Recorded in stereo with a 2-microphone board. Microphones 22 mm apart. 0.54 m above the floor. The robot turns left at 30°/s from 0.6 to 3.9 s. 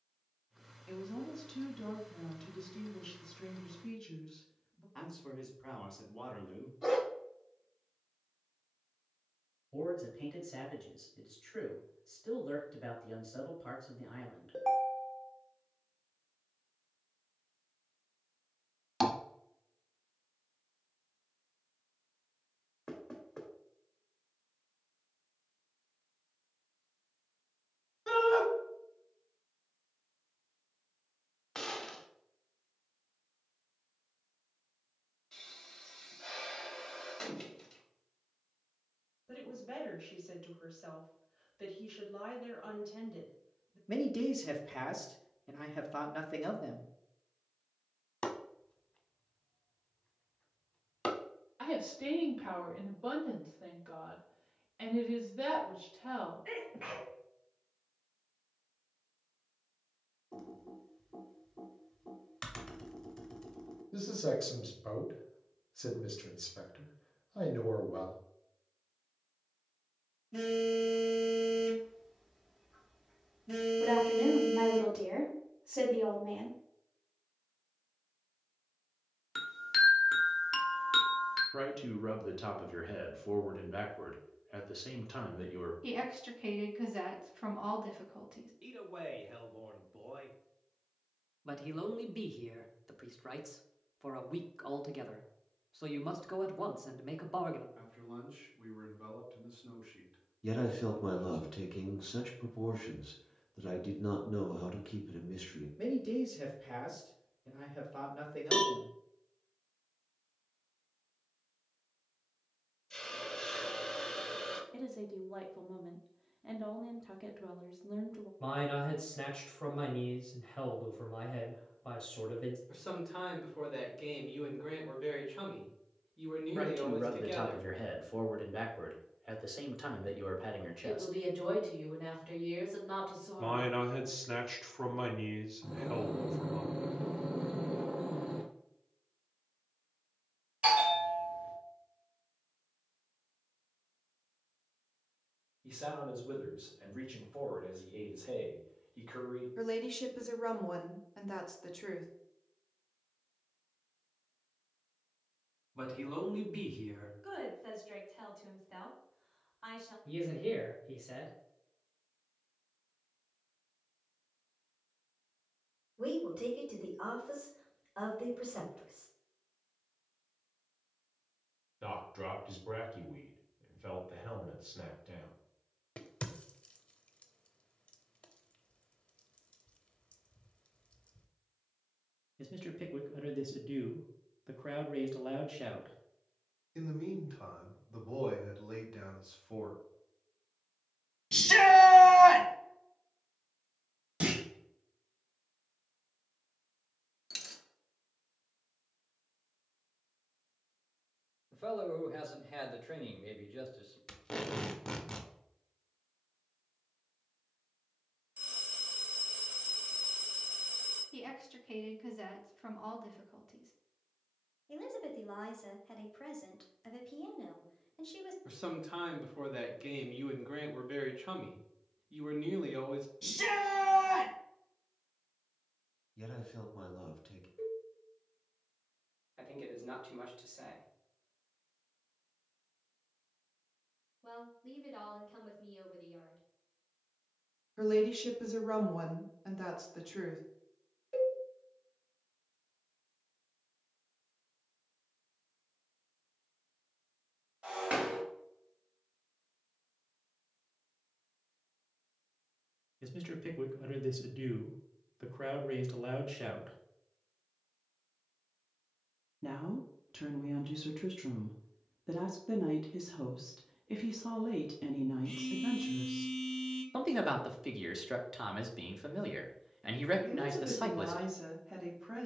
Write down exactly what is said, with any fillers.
It was almost too dark now to distinguish the stranger's features, but As for his prowess at Waterloo, Hordes of painted savages, it is true, still lurked about the unsettled parts of the island. but it was better, she said to herself, that he should lie there untended. Many days have passed, and I have thought nothing of them. I have staying power in abundance, thank God, and it is that which tells. "This is Exum's boat," said Mister Inspector. "I know her well." "Good afternoon, my little dear," said the old man. Try to rub the top of your head forward and backward at the same time that you're... He extricated Cosette from all difficulties. "Eat away, hell-born boy." But he'll only be here, the priest writes, for a week altogether. So you must go at once and make a bargain. After lunch, we were enveloped in the snow sheet. Yet I felt my love taking such proportions that I did not know how to keep it a mystery. Many days have passed, and I have thought nothing of them. It is a delightful moment, and all Nantucket dwellers learned to... Mine I had snatched from my knees and held over my head by a sort of instinct. For some time before that game, you and Grant were very chummy. You were nearly Try to always rub together. The top of your head forward and backward at the same time that you are patting your chest. It will be a joy to you in after years, and not a sorrow. Mine I had snatched from my knees and held over my... He sat on his withers, and reaching forward as he ate his hay, he curried, "Your ladyship is a rum one, and that's the truth." But he'll only be here. Good, says Drakestail to himself. I shall... He isn't here, he said. We will take it to the office of the preceptress. Doc dropped his bracky weed and felt the helmet snap down. As Mister Pickwick uttered this adieu, the crowd raised a loud shout. In the meantime, the boy had laid down his fork. Shit! The fellow who hasn't had the training may be just as... He extricated Cosette from all difficulties. Elizabeth Eliza had a present of a piano, and she was... For some time before that game, you and Grant were very chummy. You were nearly always... Shit! Yet I felt my love take... I think it is not too much to say. Well, leave it all and come with me over the yard. Her ladyship is a rum one, and that's the truth. As Mister Pickwick uttered this adieu, the crowd raised a loud shout. Now turn we unto Sir Tristram, that asked the knight his host if he saw late any knights adventurous. Something about the figure struck Tom as being familiar, and he recognized Elizabeth the cyclist. Eliza had a present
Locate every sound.
0.9 s a woman speaking: 10° left (ahead or behind), 1.1 m; by 4.8 s 20° left (ahead or behind), 1.1 m
5.0 s a man speaking: 10° left (ahead or behind), 1.5 m
6.8 s a dog barking: 5° right (ahead or behind), 1.3 m
9.7 s a man speaking: 10° left (ahead or behind), 1.9 m
14.5 s a ringtone: centre (ahead or behind), 0.7 m
19.0 s tapping: 15° right (ahead or behind), 0.9 m
22.9 s knocking: 20° left (ahead or behind), 1.0 m
28.1 s a shout: 10° left (ahead or behind), 1.7 m
31.6 s a gunshot: 20° left (ahead or behind), 0.6 m
35.3 s a pop: 20° left (ahead or behind), 1.3 m
39.3 s a woman speaking: 30° right (ahead or behind), 2.5 m
43.9 s a man speaking: 5° right (ahead or behind), 0.6 m
48.2 s chopping: 50° left (ahead or behind), 0.8 m
51.6 s a woman speaking: 55° right (ahead or behind), 2 m
56.5 s a sneeze: 60° right (ahead or behind), 1.7 m
60.3 s typing on a keyboard: 25° left (ahead or behind), 0.9 m
63.9 s a man speaking: 15° left (ahead or behind), 0.8 m
70.3 s a phone buzzing: 20° right (ahead or behind), 1.3 m
73.8 s a woman speaking: 40° right (ahead or behind), 2.5 m
79.3 s a chime: 5° left (ahead or behind), 0.8 m
81.5 s a man speaking: 5° right (ahead or behind), 0.8 m
85.8 s a woman speaking: 40° right (ahead or behind), 1.2 m
88.6 s a man speaking: 30° right (ahead or behind), 1.1 m
91.5 s a man speaking: 10° right (ahead or behind), 0.7 m
97.8 s a man speaking: 45° right (ahead or behind), 1.6 m
100.4 s a man speaking: centre (ahead or behind), 0.8 m
105.8 s a man speaking: 10° right (ahead or behind), 1.3 m
108.5 s a cowbell: 50° left (ahead or behind), 0.5 m
112.9 s a hiss: 20° left (ahead or behind), 0.7 m
114.7 s a woman speaking: 15° right (ahead or behind), 0.6 m
118.4 s a man speaking: 25° left (ahead or behind), 1.0 m
122.7 s a man speaking: 5° left (ahead or behind), 1.4 m
126.5 s a man speaking: 15° right (ahead or behind), 1.3 m
130.8 s a woman speaking: 40° right (ahead or behind), 2.5 m
133.4 s a man speaking: 15° right (ahead or behind), 1.0 m
135.6 s breathing: 55° right (ahead or behind), 0.9 m
140.6 s a bell: 60° right (ahead or behind), 1.9 m
145.6 s a man speaking: 60° right (ahead or behind), 1.5 m
149.6 s a woman speaking: 10° left (ahead or behind), 0.7 m
155.8 s a man speaking: 45° right (ahead or behind), 1.8 m
157.2 s a woman speaking: 20° right (ahead or behind), 1.6 m
160.1 s a man speaking: centre (ahead or behind), 1.3 m
166.0 s a woman speaking: 60° right (ahead or behind), 2.5 m
171.8 s a man speaking: 50° right (ahead or behind), 1.7 m
176.0 s a crack: 65° left (ahead or behind), 0.5 m
182.4 s a man speaking: 20° right (ahead or behind), 0.6 m
186.8 s a man speaking: 45° right (ahead or behind), 1.9 m
191.3 s a shout: 25° left (ahead or behind), 0.8 m
194.2 s a clunk: 70° right (ahead or behind), 1.0 m
197.3 s a dropped coin: centre (ahead or behind), 0.6 m
201.5 s a man speaking: 20° right (ahead or behind), 1.4 m
204.1 s tape being pulled: 30° left (ahead or behind), 0.6 m
208.4 s a bell: 80° right, 1.2 m
211.1 s a woman speaking: 5° right (ahead or behind), 0.9 m
214.7 s a woman speaking: 20° left (ahead or behind), 0.9 m
218.4 s a man speaking: 30° right (ahead or behind), 0.9 m
223.2 s a shout: 5° right (ahead or behind), 1.3 m
226.2 s a man speaking: 30° left (ahead or behind), 0.9 m
227.6 s a cowbell: 55° right (ahead or behind), 2 m
229.4 s a man speaking: 60° right (ahead or behind), 2 m
234.2 s a woman speaking: 10° left (ahead or behind), 1.8 m
237.8 s a woman speaking: 10° right (ahead or behind), 1.1 m
241.1 s a cowbell: 20° left (ahead or behind), 1.2 m
247.6 s breaking glass: 75° right (ahead or behind), 2.5 m
253.0 s a man speaking: 25° right (ahead or behind), 0.9 m
259.4 s a woman speaking: 20° right (ahead or behind), 0.6 m
265.2 s a phone buzzing: 25° left (ahead or behind), 1.0 m
266.9 s a man speaking: 20° right (ahead or behind), 0.8 m
270.2 s a woman speaking: 30° right (ahead or behind), 1.0 m